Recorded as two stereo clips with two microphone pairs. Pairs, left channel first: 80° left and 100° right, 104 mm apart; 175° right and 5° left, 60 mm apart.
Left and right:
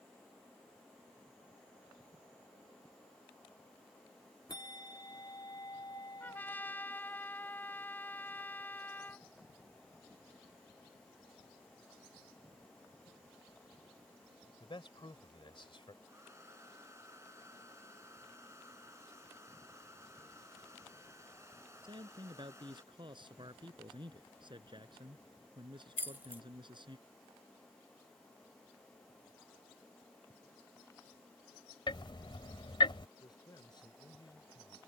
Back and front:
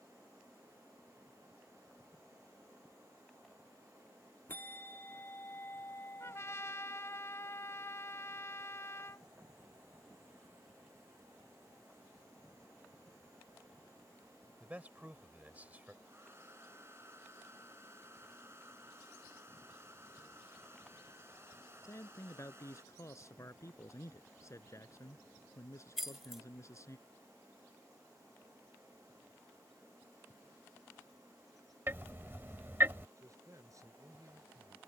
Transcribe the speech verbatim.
The best proof of this is for... Sad thing about these costs of our people, ain't it? Said Jackson, when Missus Clubkins and Missus Saint...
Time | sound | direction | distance
4.5 | a bell | 130° left | ?
6.2 | a trumpet | 150° left | ?
14.6 | a man speaking | 65° left | ?
16.0 | a hair dryer | 40° right | ?
21.8 | a man speaking | 140° right | ?
26.0 | keys jangling | 75° right | ?
31.9 | ticking | 50° left | ?
33.2 | a man speaking | 30° left | ?